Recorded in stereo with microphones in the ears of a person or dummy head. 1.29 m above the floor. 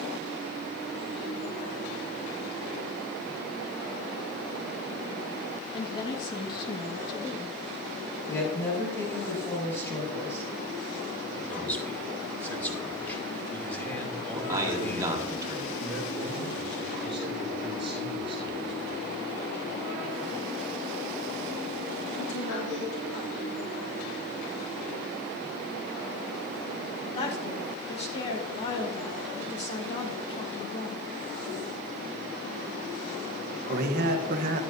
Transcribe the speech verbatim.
And then it seemed small to be. Yet never taken the former struggles. No, sweet, said Scrooge, his hand on I am not returning. Laughter, I stared wildly at the sardonic talking wall. Or he had, perhaps,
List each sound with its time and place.
5.7 s a woman speaking: 25° left (ahead or behind), 1.5 m
8.3 s a woman speaking: 15° left (ahead or behind), 5 m
11.3 s a man speaking: 10° left (ahead or behind), 2.5 m
14.3 s a man speaking: 20° right (ahead or behind), 2.5 m
15.7 s a man speaking: 35° right (ahead or behind), 4 m
22.2 s a woman speaking: 70° left (ahead or behind), 2.5 m
27.1 s a woman speaking: 30° left (ahead or behind), 1.6 m
33.7 s a man speaking: 60° right (ahead or behind), 1.0 m